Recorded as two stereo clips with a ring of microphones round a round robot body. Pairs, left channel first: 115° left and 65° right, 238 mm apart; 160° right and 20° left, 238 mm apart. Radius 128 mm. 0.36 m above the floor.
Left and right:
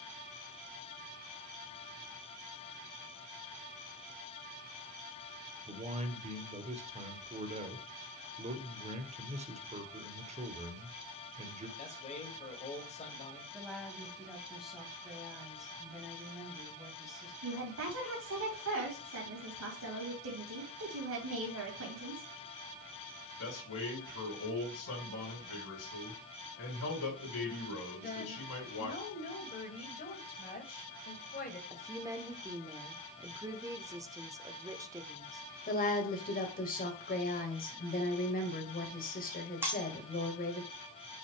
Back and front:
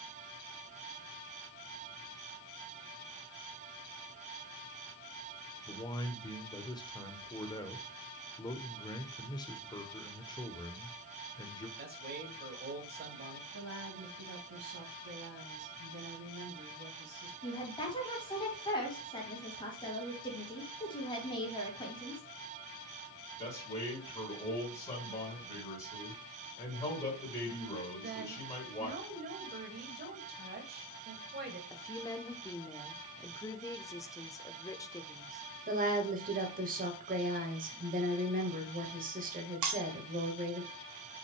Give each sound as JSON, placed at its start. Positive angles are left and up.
{"t": 5.7, "sound": "a man speaking", "azimuth_deg": -100, "distance_m": 1.2}
{"t": 11.8, "sound": "a man speaking", "azimuth_deg": 60, "distance_m": 2.0}
{"t": 13.5, "sound": "a woman speaking", "azimuth_deg": 20, "distance_m": 2.5}
{"t": 17.4, "sound": "a woman speaking", "azimuth_deg": -85, "distance_m": 2.5}
{"t": 23.4, "sound": "a man speaking", "azimuth_deg": 135, "distance_m": 3.5}
{"t": 28.0, "sound": "a woman speaking", "azimuth_deg": 65, "distance_m": 2.5}
{"t": 31.7, "sound": "a woman speaking", "azimuth_deg": -110, "distance_m": 0.8}
{"t": 35.7, "sound": "a woman speaking", "azimuth_deg": 70, "distance_m": 1.9}
{"t": 39.6, "sound": "breaking glass", "azimuth_deg": 15, "distance_m": 2.0}